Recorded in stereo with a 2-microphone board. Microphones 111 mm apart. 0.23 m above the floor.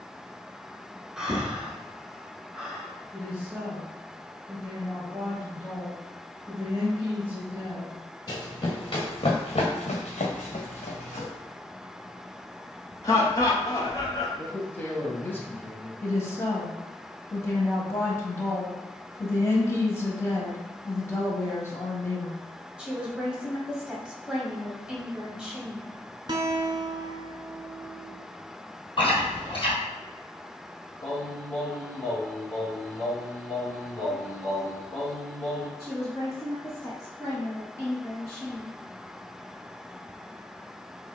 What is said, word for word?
It is so. Again, our God control to the Yankees in heaven. Ha ha ha ha ha! I put Pharaoh in his container. It is so. Again, our bride told, for the Yankees are dead, and the Delawares are new. She was racing up the steps, flaming with anger and shame. She was racing up the steps, flaming with anger and shame.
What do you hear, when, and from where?
1.2 s breathing: 5° right (ahead or behind), 0.8 m
3.1 s a woman speaking: 15° right (ahead or behind), 1.3 m
8.3 s running footsteps: 30° left (ahead or behind), 1.9 m; by 11.3 s 70° left (ahead or behind), 1.6 m
13.0 s laughter: 30° left (ahead or behind), 1.3 m
14.4 s a man speaking: 20° left (ahead or behind), 1.0 m
16.0 s a woman speaking: 25° left (ahead or behind), 1.0 m
22.8 s a woman speaking: 10° right (ahead or behind), 1.1 m
26.3 s a guitar: 40° right (ahead or behind), 0.5 m
29.0 s chewing: 45° left (ahead or behind), 1.5 m
31.0 s singing: 20° left (ahead or behind), 1.7 m
35.8 s a woman speaking: 30° left (ahead or behind), 1.5 m